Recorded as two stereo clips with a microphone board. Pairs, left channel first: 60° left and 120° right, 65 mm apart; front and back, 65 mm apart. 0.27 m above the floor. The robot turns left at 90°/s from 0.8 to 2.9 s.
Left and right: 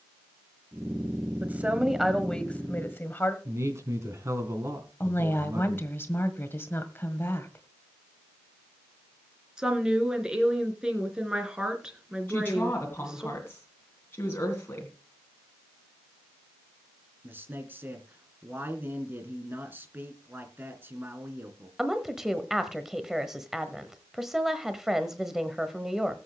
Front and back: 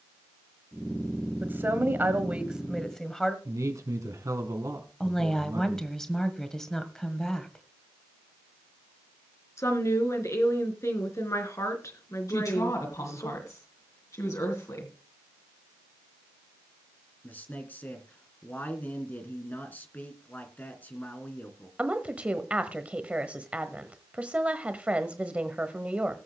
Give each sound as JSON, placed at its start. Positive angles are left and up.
{"t": 1.4, "sound": "a woman speaking", "azimuth_deg": -150, "distance_m": 1.5}
{"t": 3.5, "sound": "a man speaking", "azimuth_deg": -155, "distance_m": 2.5}
{"t": 5.0, "sound": "a woman speaking", "azimuth_deg": 75, "distance_m": 1.6}
{"t": 9.6, "sound": "a woman speaking", "azimuth_deg": -40, "distance_m": 3.0}
{"t": 12.3, "sound": "a woman speaking", "azimuth_deg": 10, "distance_m": 3.0}
{"t": 17.2, "sound": "a man speaking", "azimuth_deg": -65, "distance_m": 2.5}
{"t": 21.8, "sound": "a woman speaking", "azimuth_deg": 170, "distance_m": 1.1}